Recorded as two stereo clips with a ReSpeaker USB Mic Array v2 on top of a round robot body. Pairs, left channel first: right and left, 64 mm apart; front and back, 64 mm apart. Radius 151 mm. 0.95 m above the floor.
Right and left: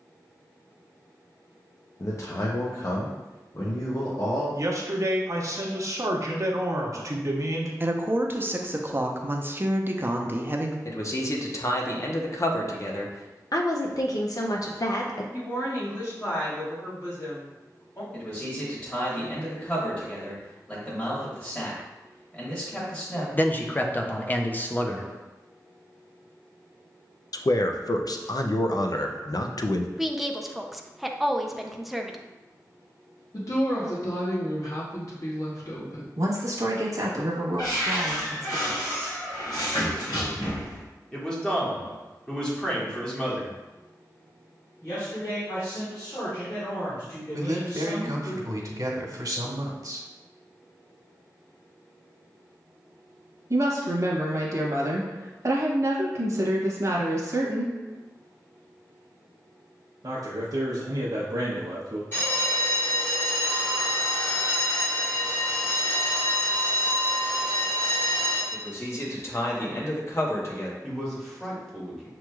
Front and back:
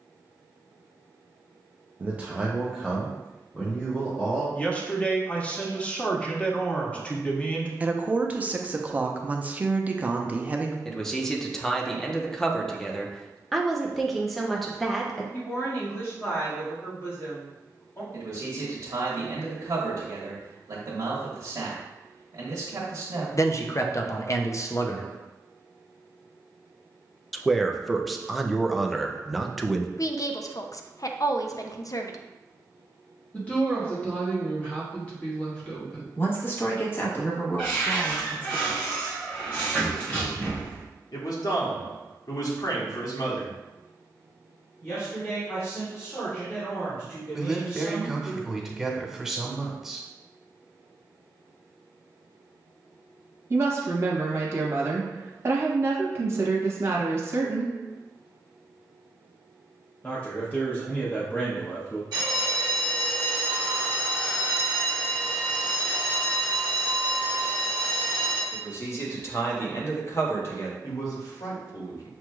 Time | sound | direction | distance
2.0 | a man speaking | 125° right | 0.7 m
4.5 | a man speaking | 65° left | 1.0 m
7.8 | a woman speaking | 125° left | 0.7 m
10.8 | a man speaking | 80° right | 0.9 m
13.5 | a woman speaking | 90° right | 0.6 m
15.3 | a woman speaking | 50° right | 1.9 m
18.1 | a man speaking | 165° right | 1.3 m
23.3 | a man speaking | 35° right | 0.7 m
27.3 | a man speaking | 90° right | 0.5 m
30.0 | a woman speaking | straight ahead | 0.6 m
33.3 | a woman speaking | 70° right | 1.0 m
36.2 | a woman speaking | 55° left | 1.2 m
37.6 | a cupboard door | 65° right | 1.3 m
41.1 | a man speaking | 15° right | 1.6 m
44.8 | a man speaking | 50° right | 1.6 m
47.3 | a man speaking | 90° left | 1.4 m
53.5 | a woman speaking | 130° left | 0.9 m
60.0 | a man speaking | 70° left | 0.7 m
62.1 | a bell | 150° right | 1.1 m
68.5 | a man speaking | 50° right | 1.2 m
70.8 | a man speaking | 5° right | 1.9 m